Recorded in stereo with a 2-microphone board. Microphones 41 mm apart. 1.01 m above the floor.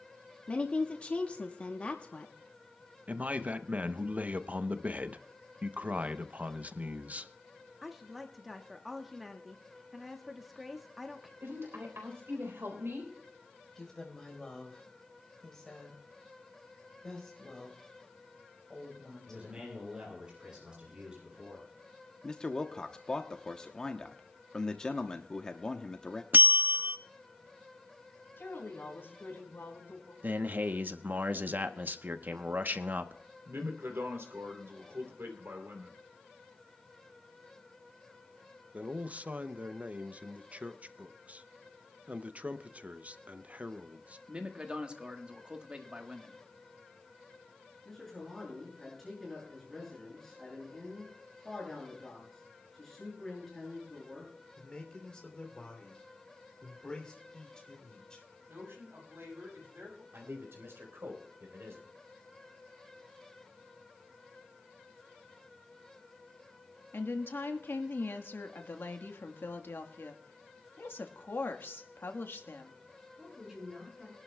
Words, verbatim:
Many things have changed since then, that's what. Am I that man who lay upon the bed? He cried upon his knees. I should like to die for all humanity. And as for disgrace, I don't... Didn't I ask you to help me? Give them my love, he said. Best love. Old Monty. It was a manual lever which Pris must have used before. Mister Wilcox bought the horse at Wyandotte from the gentleman who had won him at the wreck. Surely all was good and well with the world. Thin haze of Mars's atmosphere came rushing up. Mimicrodonus gardens were cultivated by women. Then all signed their names in the church books, and the trumpeters and heralds. Mimicrodonus gardens were cultivated by women. Mister Trelawney had taken up his residence at an inn far down the docks to superintend the work. The nakedness of their bodies embraced each in each. Notion of labor is therefore... I leave it to Mister Cope, if it isn't. And in time came the answer of the lady from Philadelphia. Yes, of course. Publish them. What would you not have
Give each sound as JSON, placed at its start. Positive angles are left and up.
{"t": 0.5, "sound": "a woman speaking", "side_deg": 30, "distance_m": 0.9}
{"t": 3.1, "sound": "a man speaking", "side_deg": -40, "distance_m": 0.8}
{"t": 7.8, "sound": "a woman speaking", "side_deg": -5, "distance_m": 0.9}
{"t": 11.4, "sound": "a woman speaking", "side_deg": -85, "distance_m": 3.5}
{"t": 13.8, "sound": "a woman speaking", "side_deg": 10, "distance_m": 4.5}
{"t": 19.3, "sound": "a man speaking", "side_deg": -25, "distance_m": 7.0}
{"t": 22.2, "sound": "a man speaking", "side_deg": 15, "distance_m": 0.7}
{"t": 26.3, "sound": "a bell", "side_deg": -50, "distance_m": 0.6}
{"t": 28.4, "sound": "a woman speaking", "side_deg": 60, "distance_m": 4.5}
{"t": 30.2, "sound": "a man speaking", "side_deg": -50, "distance_m": 0.8}
{"t": 33.5, "sound": "a man speaking", "side_deg": -90, "distance_m": 3.0}
{"t": 38.7, "sound": "a man speaking", "side_deg": -35, "distance_m": 0.6}
{"t": 44.3, "sound": "a man speaking", "side_deg": -25, "distance_m": 1.3}
{"t": 47.9, "sound": "a man speaking", "side_deg": 5, "distance_m": 9.0}
{"t": 54.6, "sound": "a man speaking", "side_deg": 20, "distance_m": 3.0}
{"t": 58.5, "sound": "a man speaking", "side_deg": -80, "distance_m": 6.0}
{"t": 60.1, "sound": "a man speaking", "side_deg": -85, "distance_m": 4.0}
{"t": 66.9, "sound": "a woman speaking", "side_deg": 65, "distance_m": 1.4}
{"t": 73.2, "sound": "a woman speaking", "side_deg": -15, "distance_m": 7.5}